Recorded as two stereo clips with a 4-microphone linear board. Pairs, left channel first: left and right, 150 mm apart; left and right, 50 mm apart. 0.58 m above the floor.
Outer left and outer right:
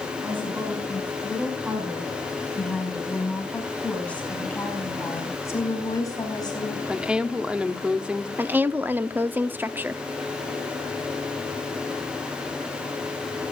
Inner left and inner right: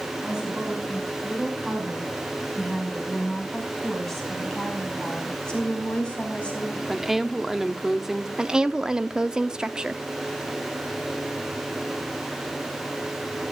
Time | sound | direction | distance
0.2 | a woman speaking | 15° right (ahead or behind) | 6 m
6.9 | a woman speaking | 5° right (ahead or behind) | 1.1 m
8.4 | a woman speaking | 15° right (ahead or behind) | 0.7 m